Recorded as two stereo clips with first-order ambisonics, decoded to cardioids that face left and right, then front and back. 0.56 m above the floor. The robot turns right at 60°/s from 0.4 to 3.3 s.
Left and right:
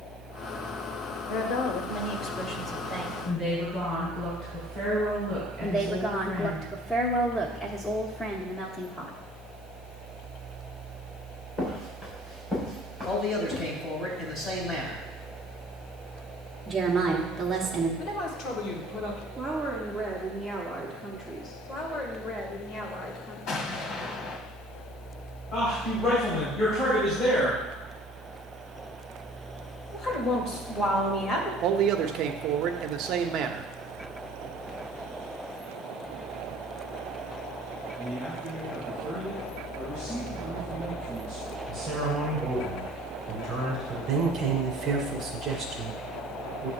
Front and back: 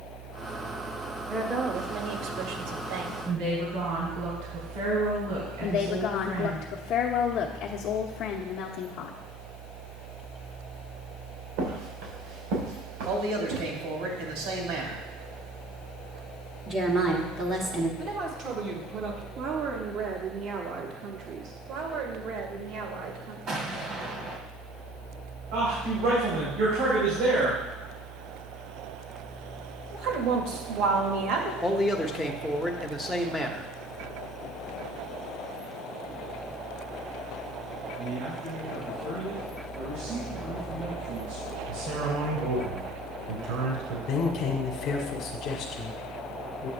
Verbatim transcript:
There go with many expressions of thanks. When they were gone, Gluck took a farewell look at when his they were gone, friend. Gluck took a farewell look at his old friend in the melting pot. All the others came forward in the same manner. Jeremiah, the less ener- What am I trouble you to put up flour and bread in the Allied countries? Flour and bread in the Allied countries. Ah, you riflemen, your target is there. What won't swallow me up? All the others came forward in the same manner. In the afternoon of the thirtieth, I received the information. The ceremony over. Then came the fearful suggestion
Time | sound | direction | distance
1.3 | a woman speaking | 85° left | 1.1 m
3.2 | a woman speaking | 160° left | 3.5 m
5.6 | a woman speaking | 15° left | 0.9 m
11.6 | footsteps | 165° left | 4 m
13.1 | a man speaking | 155° left | 3 m
16.7 | a woman speaking | 140° right | 1.1 m
18.0 | a man speaking | 130° left | 1.4 m
19.4 | a woman speaking | 170° right | 1.0 m
21.7 | a woman speaking | 155° left | 1.9 m
23.5 | an explosion | 125° left | 2 m
25.5 | a man speaking | 160° left | 3.5 m
29.9 | a woman speaking | 150° left | 2.0 m
31.6 | a man speaking | 90° right | 0.8 m
38.0 | a man speaking | 145° left | 3.5 m
41.7 | a man speaking | 170° right | 2.5 m
44.1 | a man speaking | 35° right | 1.3 m